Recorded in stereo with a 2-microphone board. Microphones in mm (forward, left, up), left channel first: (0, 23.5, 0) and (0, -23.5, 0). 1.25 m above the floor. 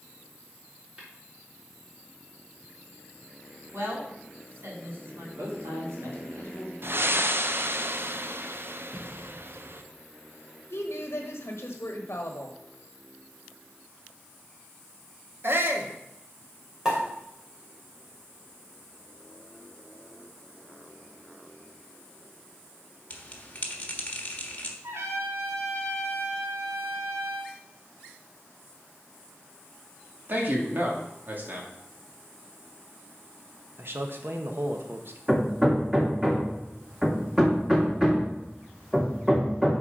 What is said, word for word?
Well, said Missus Michael, eyes He knew that his hunches were infallible. Hey! Thank you. No, I snap. I shall explain the whole of Hope's.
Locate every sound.
1.0 s tapping: 35° right (ahead or behind), 3.5 m
3.7 s a woman speaking: 65° right (ahead or behind), 4.5 m
5.4 s a man speaking: 80° right, 3 m
6.8 s breathing: 55° right (ahead or behind), 0.5 m
10.7 s a woman speaking: 65° left (ahead or behind), 1.4 m
15.4 s a shout: 55° right (ahead or behind), 1.3 m
16.9 s a pop: 15° right (ahead or behind), 3 m
23.1 s a bell: 35° left (ahead or behind), 1.3 m
24.8 s a trumpet: 80° right, 1.7 m
30.3 s a man speaking: 45° right (ahead or behind), 2 m
33.8 s a man speaking: 60° right (ahead or behind), 1.2 m
35.3 s hammering: 15° right (ahead or behind), 1.8 m